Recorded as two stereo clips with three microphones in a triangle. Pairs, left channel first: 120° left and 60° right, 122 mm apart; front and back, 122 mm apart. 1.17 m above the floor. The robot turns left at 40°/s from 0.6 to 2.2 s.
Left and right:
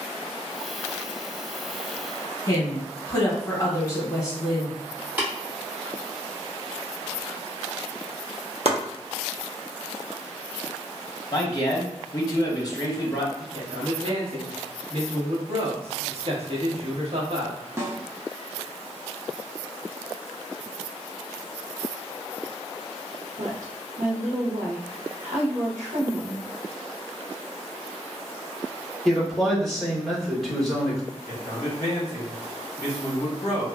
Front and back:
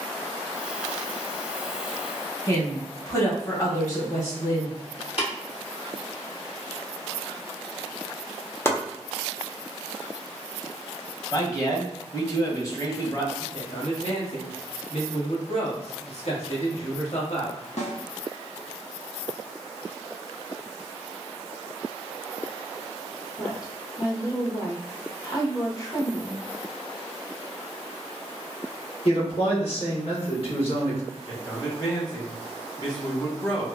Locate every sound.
2.5 s a woman speaking: 60° left, 1.2 m
5.2 s tapping: 15° left, 1.8 m
8.7 s chopping: 65° right, 0.8 m
11.3 s a man speaking: 65° left, 1.0 m
13.4 s a man speaking: 25° right, 1.1 m
17.8 s a snare drum: 5° left, 0.7 m
23.4 s a woman speaking: 55° right, 0.9 m
29.1 s a man speaking: 30° left, 1.4 m
31.1 s a man speaking: 55° left, 1.6 m